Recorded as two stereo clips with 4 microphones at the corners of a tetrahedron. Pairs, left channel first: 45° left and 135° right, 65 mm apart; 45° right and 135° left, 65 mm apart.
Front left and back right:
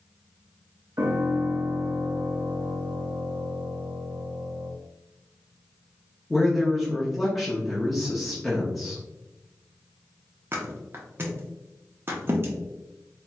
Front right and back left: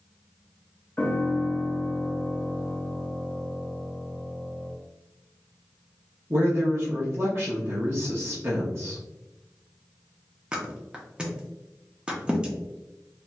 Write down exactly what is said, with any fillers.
Where there is reflection, there is suspense.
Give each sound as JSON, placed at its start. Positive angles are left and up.
{"t": 1.0, "sound": "a piano", "azimuth_deg": -110, "distance_m": 0.8}
{"t": 6.3, "sound": "a man speaking", "azimuth_deg": 135, "distance_m": 0.7}
{"t": 10.5, "sound": "a thud", "azimuth_deg": -160, "distance_m": 0.7}